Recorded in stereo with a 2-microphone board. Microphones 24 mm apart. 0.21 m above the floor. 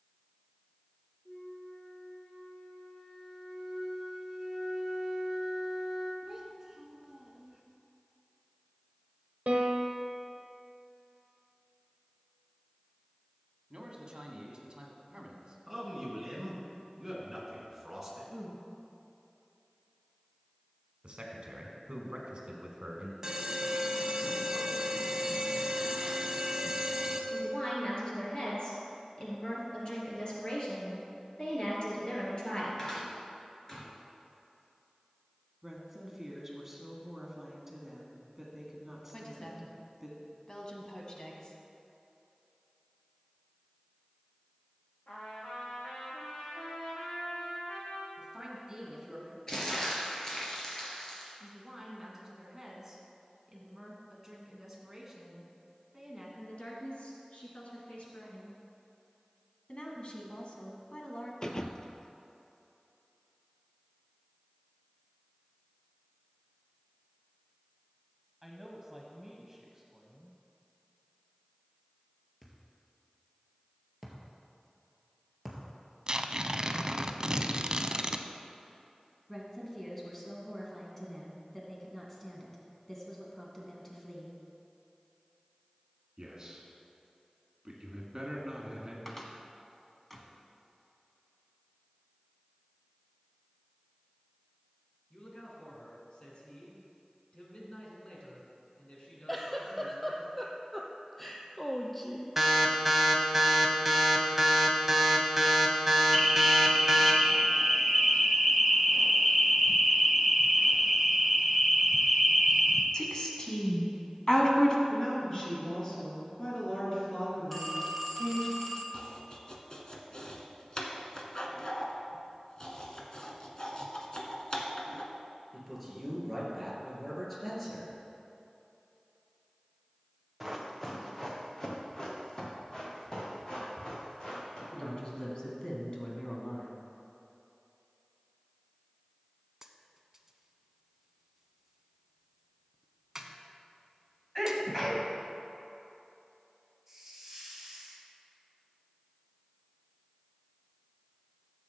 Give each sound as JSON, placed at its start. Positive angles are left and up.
{"t": 1.2, "sound": "a flute", "side_deg": 10, "distance_m": 3.5}
{"t": 6.2, "sound": "a child speaking", "side_deg": -10, "distance_m": 1.5}
{"t": 9.5, "sound": "a piano", "side_deg": -70, "distance_m": 1.4}
{"t": 13.7, "sound": "a man speaking", "side_deg": -40, "distance_m": 1.6}
{"t": 15.7, "sound": "a man speaking", "side_deg": -10, "distance_m": 2.5}
{"t": 21.0, "sound": "a man speaking", "side_deg": -50, "distance_m": 1.7}
{"t": 23.2, "sound": "an alarm", "side_deg": -30, "distance_m": 0.9}
{"t": 27.3, "sound": "a woman speaking", "side_deg": 45, "distance_m": 3.0}
{"t": 32.8, "sound": "a cupboard door", "side_deg": 15, "distance_m": 3.0}
{"t": 35.6, "sound": "a woman speaking", "side_deg": -10, "distance_m": 1.8}
{"t": 39.1, "sound": "a woman speaking", "side_deg": 30, "distance_m": 1.6}
{"t": 45.1, "sound": "a trumpet", "side_deg": 60, "distance_m": 2.5}
{"t": 48.2, "sound": "a woman speaking", "side_deg": -25, "distance_m": 2.5}
{"t": 49.5, "sound": "crumpling", "side_deg": 25, "distance_m": 3.5}
{"t": 51.4, "sound": "a woman speaking", "side_deg": -15, "distance_m": 2.5}
{"t": 56.4, "sound": "a woman speaking", "side_deg": 60, "distance_m": 2.5}
{"t": 59.7, "sound": "a woman speaking", "side_deg": 45, "distance_m": 1.5}
{"t": 61.4, "sound": "a thud", "side_deg": 25, "distance_m": 0.6}
{"t": 68.4, "sound": "a man speaking", "side_deg": -10, "distance_m": 1.1}
{"t": 72.4, "sound": "a thud", "side_deg": 10, "distance_m": 2.0}
{"t": 76.1, "sound": "tearing paper", "side_deg": -40, "distance_m": 0.5}
{"t": 79.3, "sound": "a woman speaking", "side_deg": 15, "distance_m": 2.5}
{"t": 86.2, "sound": "a man speaking", "side_deg": -30, "distance_m": 2.0}
{"t": 89.0, "sound": "a cupboard door", "side_deg": 0, "distance_m": 1.2}
{"t": 95.1, "sound": "a man speaking", "side_deg": 50, "distance_m": 3.0}
{"t": 99.3, "sound": "a giggle", "side_deg": 5, "distance_m": 1.3}
{"t": 102.4, "sound": "an alarm", "side_deg": -10, "distance_m": 1.2}
{"t": 106.1, "sound": "an alarm", "side_deg": 10, "distance_m": 1.3}
{"t": 112.9, "sound": "a woman speaking", "side_deg": 30, "distance_m": 1.8}
{"t": 114.9, "sound": "a woman speaking", "side_deg": 25, "distance_m": 3.5}
{"t": 117.5, "sound": "a phone ringing", "side_deg": 5, "distance_m": 0.9}
{"t": 118.9, "sound": "chopping", "side_deg": 35, "distance_m": 1.2}
{"t": 125.5, "sound": "a man speaking", "side_deg": 0, "distance_m": 3.5}
{"t": 130.4, "sound": "running footsteps", "side_deg": -5, "distance_m": 1.6}
{"t": 134.7, "sound": "a man speaking", "side_deg": 35, "distance_m": 2.0}
{"t": 139.6, "sound": "a dropped coin", "side_deg": -25, "distance_m": 0.8}
{"t": 144.3, "sound": "a sneeze", "side_deg": 10, "distance_m": 1.6}
{"t": 146.9, "sound": "a hiss", "side_deg": -5, "distance_m": 3.0}